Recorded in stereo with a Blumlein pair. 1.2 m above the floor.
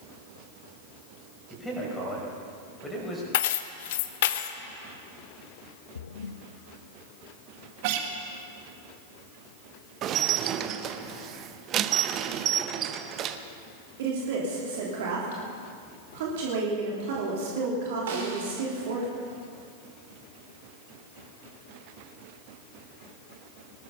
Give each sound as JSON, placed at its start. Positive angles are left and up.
{"t": 1.5, "sound": "a man speaking", "azimuth_deg": 5, "distance_m": 6.0}
{"t": 3.3, "sound": "keys jangling", "azimuth_deg": 55, "distance_m": 0.8}
{"t": 6.0, "sound": "a splash", "azimuth_deg": 70, "distance_m": 0.7}
{"t": 7.8, "sound": "a guitar", "azimuth_deg": -45, "distance_m": 1.7}
{"t": 10.0, "sound": "dishes clattering", "azimuth_deg": -30, "distance_m": 0.8}
{"t": 14.0, "sound": "a woman speaking", "azimuth_deg": -55, "distance_m": 3.5}
{"t": 18.1, "sound": "a snare drum", "azimuth_deg": -55, "distance_m": 3.5}